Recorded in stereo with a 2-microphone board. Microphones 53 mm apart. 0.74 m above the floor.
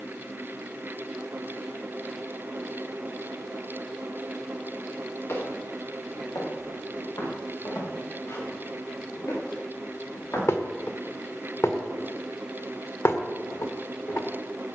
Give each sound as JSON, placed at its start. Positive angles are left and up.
{"t": 5.3, "sound": "footsteps", "side_deg": 65, "distance_m": 5.0}
{"t": 10.5, "sound": "dishes clattering", "side_deg": 70, "distance_m": 1.6}